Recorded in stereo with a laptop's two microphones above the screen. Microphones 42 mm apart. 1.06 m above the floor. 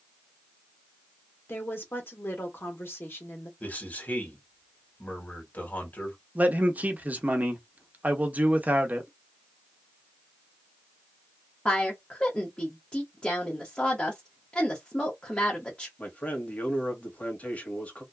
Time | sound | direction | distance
1.5 | a woman speaking | 65° left (ahead or behind) | 1.0 m
3.6 | a man speaking | 40° left (ahead or behind) | 1.7 m
6.3 | a man speaking | 40° right (ahead or behind) | 0.9 m
11.7 | a woman speaking | 25° left (ahead or behind) | 1.0 m
16.0 | a man speaking | 30° left (ahead or behind) | 1.4 m